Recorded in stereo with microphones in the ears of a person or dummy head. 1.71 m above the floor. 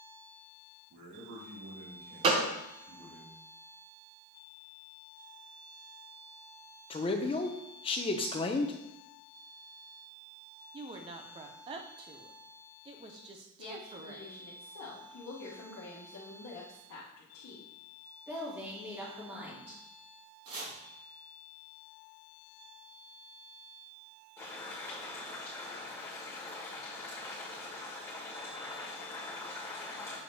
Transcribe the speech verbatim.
Wherever he went in Canada, he went in. Trivial? She exclaimed. You were not brought up to it. It was just different. The explanation itself you will hear from Graham's own lips after tea. Belvane made up her mind.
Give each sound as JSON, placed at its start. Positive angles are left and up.
{"t": 0.9, "sound": "a man speaking", "side_deg": -55, "distance_m": 2.5}
{"t": 2.2, "sound": "a gunshot", "side_deg": -30, "distance_m": 0.8}
{"t": 6.9, "sound": "a man speaking", "side_deg": 30, "distance_m": 0.7}
{"t": 10.7, "sound": "a woman speaking", "side_deg": -25, "distance_m": 0.6}
{"t": 13.6, "sound": "a woman speaking", "side_deg": 50, "distance_m": 1.3}
{"t": 18.3, "sound": "a woman speaking", "side_deg": -10, "distance_m": 1.8}
{"t": 20.4, "sound": "chopping", "side_deg": -45, "distance_m": 3.5}
{"t": 24.4, "sound": "boiling", "side_deg": 15, "distance_m": 1.9}